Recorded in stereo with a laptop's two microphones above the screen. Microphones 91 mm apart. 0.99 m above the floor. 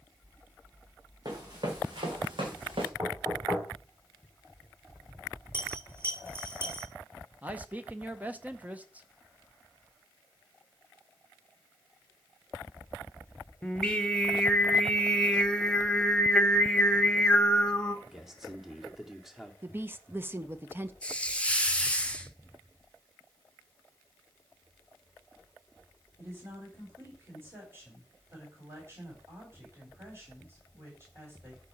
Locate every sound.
1.2 s running footsteps: 45° right (ahead or behind), 3.5 m; by 2.9 s 70° right (ahead or behind), 3.5 m
3.0 s knocking: 35° right (ahead or behind), 4 m
5.5 s a dropped coin: 25° right (ahead or behind), 2.5 m
7.4 s a man speaking: 20° right (ahead or behind), 0.8 m
13.6 s singing: 10° left (ahead or behind), 0.9 m
18.1 s a man speaking: 5° right (ahead or behind), 2 m
19.6 s a woman speaking: 25° right (ahead or behind), 0.6 m
21.0 s a hiss: 15° left (ahead or behind), 1.3 m
26.2 s a woman speaking: 30° right (ahead or behind), 4 m